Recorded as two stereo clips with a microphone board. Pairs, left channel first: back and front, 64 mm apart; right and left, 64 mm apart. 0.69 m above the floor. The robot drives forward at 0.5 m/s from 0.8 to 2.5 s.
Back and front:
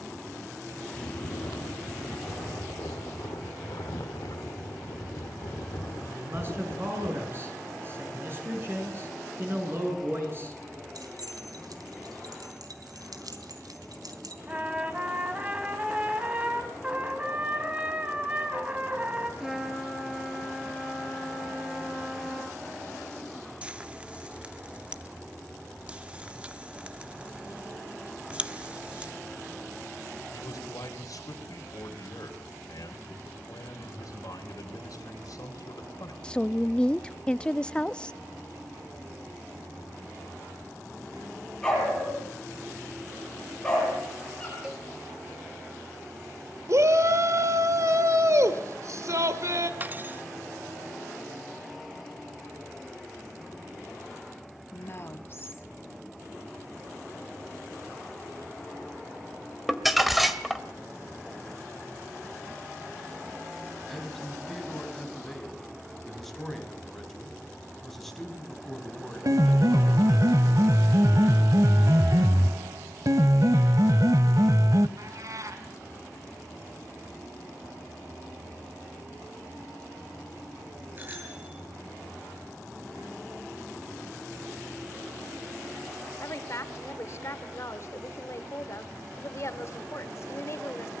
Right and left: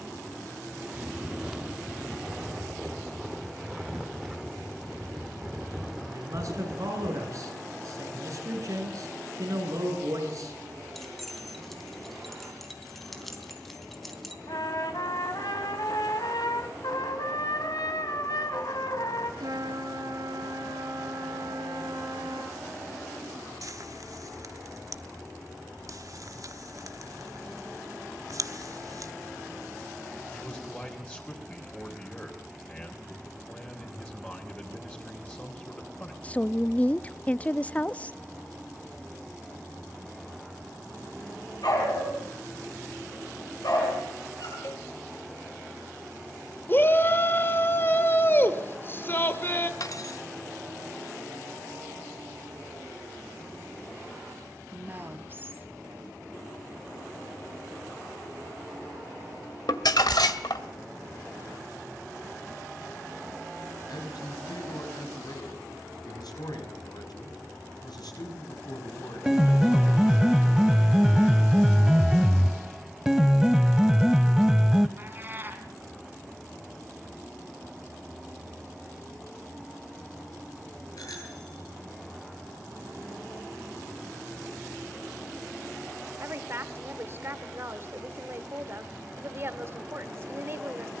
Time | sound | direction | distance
0.9 | snoring | 175° left | 0.8 m
6.1 | a man speaking | 50° left | 8 m
10.9 | keys jangling | straight ahead | 3.5 m
14.5 | a trumpet | 70° right | 2.5 m
19.4 | a trumpet | 80° left | 2.5 m
23.6 | frying | 70° left | 1.1 m
30.3 | a man speaking | 155° right | 3.5 m
36.2 | a woman speaking | 125° right | 0.6 m
41.6 | a dog barking | 100° right | 8.5 m
44.6 | a cowbell | 70° right | 1.4 m
46.7 | a shout | 35° right | 1.9 m
49.8 | cutlery clinking | 60° right | 0.7 m
54.7 | a woman speaking | 140° left | 1.3 m
59.7 | crumpling | 90° right | 1.7 m
63.9 | a man speaking | 95° right | 5 m
69.2 | a piano | 10° left | 0.9 m
75.0 | a cat meowing | 30° left | 2.5 m
81.0 | a bicycle bell | 60° right | 9 m
86.2 | a woman speaking | 140° left | 1.9 m